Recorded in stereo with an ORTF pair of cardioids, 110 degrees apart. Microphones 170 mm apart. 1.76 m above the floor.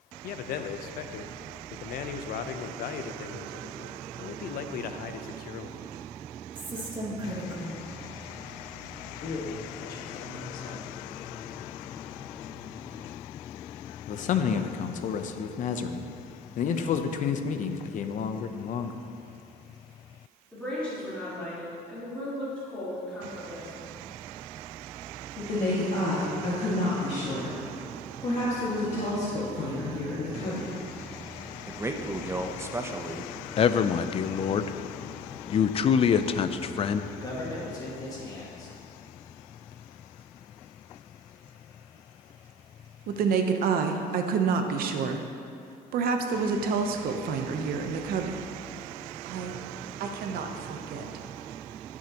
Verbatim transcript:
He evidently expected it, but the man he was robbing was valuable things. He would be likely to hide it securely. System critical. Really? The summoning of the council rested with Mazarin, and the intervals between his meetings became longer and longer. The branches were not lighted, and the room looked cold and comfortless. With the naked eye, I could not be sure. Perhaps there was a telescope runner here in the cupboard. The Great Blue Hill, especially. Ever, my dear lord. You are truly a attached friend. Government is in his hands. With the naked eye, I could not be sure. Perhaps there was a telescope finder here in the cupboard. I, I cannot forget.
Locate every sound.
0.2 s a man speaking: 65° left, 0.8 m
6.5 s a woman speaking: 30° right, 2.0 m
9.2 s a man speaking: 65° left, 1.6 m
14.1 s a man speaking: 50° left, 0.8 m
20.5 s a woman speaking: 5° left, 3.5 m
25.4 s a woman speaking: 40° left, 2 m
31.7 s a man speaking: 15° right, 0.8 m
33.6 s a man speaking: 40° left, 0.5 m
37.1 s a man speaking: 25° left, 1.9 m
43.1 s a woman speaking: 70° right, 0.9 m
49.2 s a woman speaking: 65° right, 1.0 m